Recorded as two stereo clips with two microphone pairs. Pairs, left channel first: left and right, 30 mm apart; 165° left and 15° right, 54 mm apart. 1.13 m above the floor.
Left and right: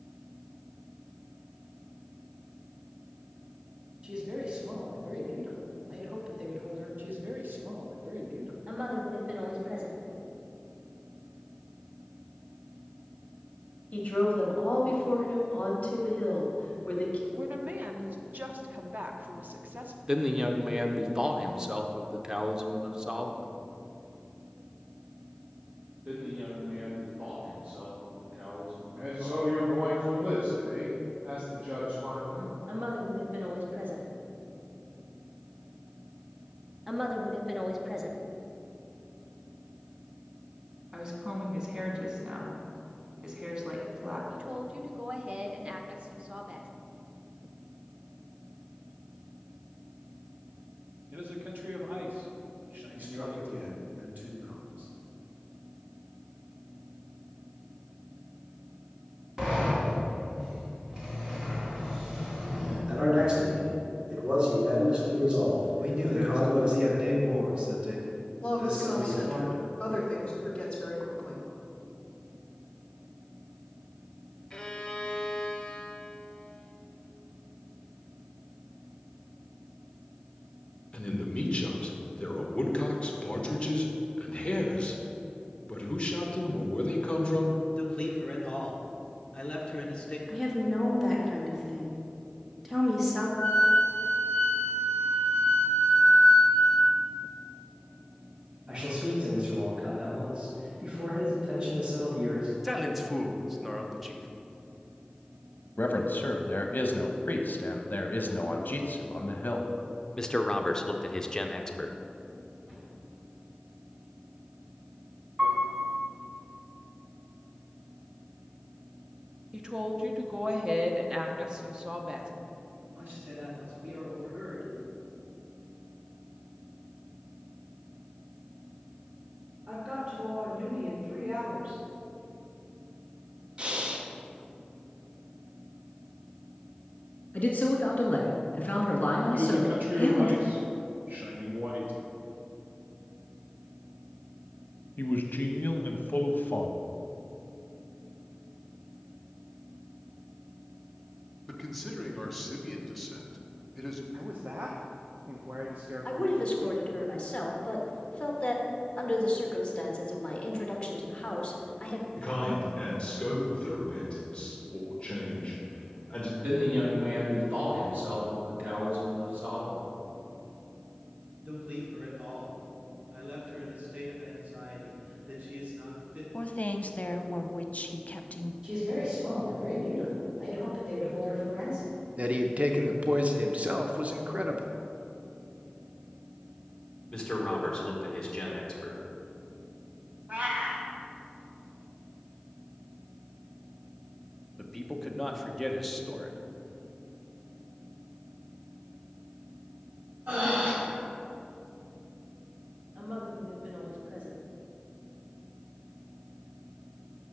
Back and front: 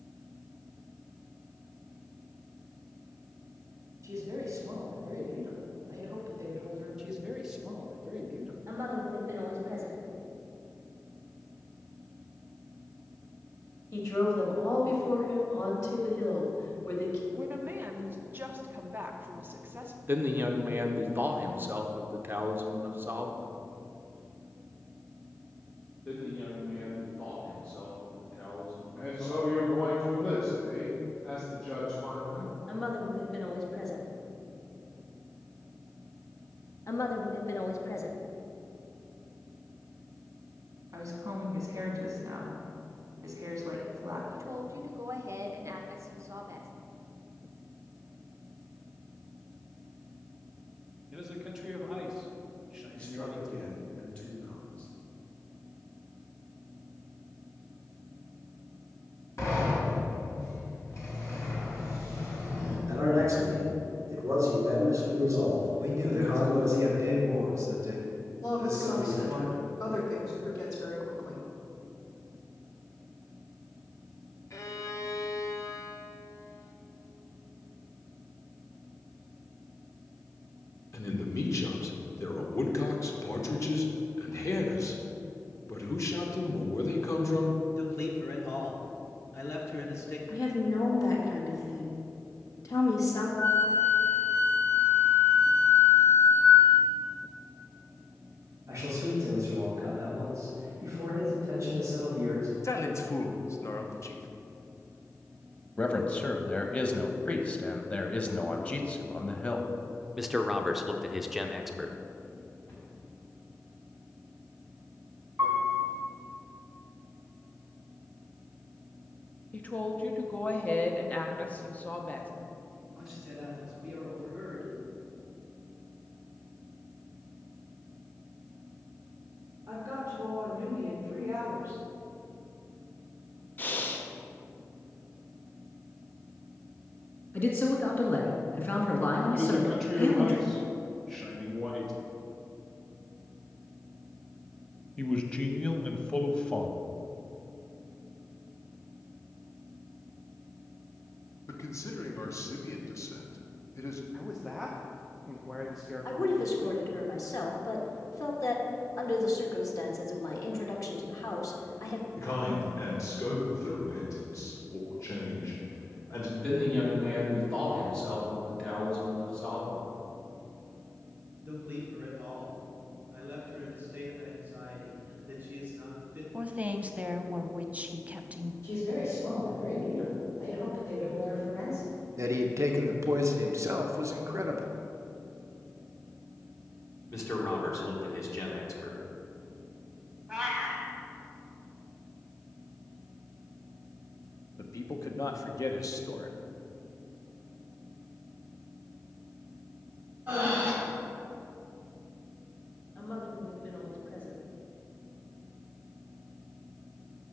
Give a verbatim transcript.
She's very small and very beautiful. I had hoped that they would hold her. She is very small and very beautiful. A mother would have been always present. He drove them all before him onto the hill where the where the man has just come back from a successful. Then the young man bethought himself of the talisman of Solomon. Then the young man bethought himself of the talisman. And so you're going to enlist, eh? Asked the judge finally. A mother would have been always present. A mother would have been always present. I was combing his hair just now. His hair's like flat. He told you to go ahead and act as you saw best. It is a country of ice. Should I struck again and two comes. At our next meeting, it was unanimously resolved. We knew the Congo was the end war, said Dick. Love is self-centered. Other things it forgets very quickly. And in the meat shops, there are woodcocks, partridges, and hares. But who shot them or where they come from? Don't leave her at all. I left her in a state. I have known that kind of thing. Tell me something. I shall speak to Mister Walcott at once, before his attention is settled here is... Silence, fool, snarled the chief. Reverend sir, there is no priest, and there is no Anjitsu on the hill. Mister Roberts looked at his gem expert. He told you to go ahead and act as you saw best. Much to that as we are overheard. I've got you all on duty in three hours. I did so without delay, and found her lying on the sofa. It is a country of ice, shining white. He was genial and full of fun. But considering our Scythian descent, it is... How was that? Inquired the Scarecrow. I would have escorted her myself, but felt that, under the circumstances of my introduction to the house, I had... Kind and scope of their acquaintance, or change. And then the young man bethought himself of the talisman of Solomon. Don't leave her at all. I left her in a state of anxiety that she is not fit. Or things there were which he kept in. She is very small and very beautiful. I had hoped that they would hold her for ransom. That he had taken the poison himself was incredible. Mister Roberts looked at his gem expert. The people could not forget his story. A mother would have been always present.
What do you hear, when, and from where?
4.0 s a man speaking: 40° right, 2 m
7.0 s a man speaking: 95° right, 1.0 m
8.7 s a woman speaking: 60° right, 1.8 m
13.9 s a woman speaking: 135° left, 1.7 m
17.3 s a woman speaking: 70° right, 0.8 m
20.1 s a man speaking: 40° right, 0.7 m
26.1 s a man speaking: 125° right, 1.5 m
29.0 s a man speaking: 115° right, 1.3 m
32.7 s a woman speaking: 110° right, 1.5 m
36.9 s a woman speaking: 175° right, 0.8 m
40.9 s a woman speaking: 35° right, 1.8 m
44.3 s a woman speaking: 45° right, 0.8 m
51.1 s a man speaking: 95° right, 1.2 m
52.9 s a man speaking: 125° right, 1.9 m
59.4 s a sliding door: 160° right, 2.5 m
62.9 s a man speaking: 40° right, 3 m
65.8 s a man speaking: 50° right, 1.9 m
68.4 s a woman speaking: 160° left, 2.0 m
74.5 s a violin: 150° left, 0.6 m
80.9 s a man speaking: 140° left, 1.1 m
87.8 s a man speaking: 145° left, 0.9 m
90.3 s a woman speaking: 175° right, 1.5 m
93.4 s a flute: 135° left, 1.3 m
98.7 s a man speaking: 45° right, 2 m
102.6 s a man speaking: straight behind, 0.8 m
105.8 s a man speaking: 100° left, 0.8 m
110.2 s a man speaking: 75° left, 0.5 m
112.7 s a cupboard door: 145° right, 3 m
115.4 s a piano: 55° right, 2.5 m
119.5 s a woman speaking: 145° right, 0.7 m
123.0 s a man speaking: 95° right, 2.5 m
129.7 s a woman speaking: 65° right, 2.5 m
133.6 s breathing: 145° right, 0.6 m
137.3 s a man speaking: 115° left, 1.6 m
139.3 s a man speaking: 110° right, 1.6 m
145.0 s a man speaking: 95° left, 0.8 m
151.5 s a man speaking: 175° left, 0.9 m
154.1 s a man speaking: 105° right, 0.6 m
156.1 s a woman speaking: 145° left, 1.3 m
162.2 s a man speaking: 145° left, 1.2 m
166.4 s a man speaking: 120° right, 3 m
171.4 s a man speaking: 65° right, 1.5 m
176.3 s a woman speaking: 50° left, 0.6 m
178.6 s a man speaking: 155° right, 2.5 m
182.2 s a man speaking: 45° right, 0.6 m
187.1 s a man speaking: 150° left, 1.3 m
190.3 s a cat meowing: 95° right, 1.4 m
194.6 s a man speaking: 175° left, 0.7 m
200.3 s breathing: 75° right, 2.5 m
202.9 s a woman speaking: 130° right, 1.7 m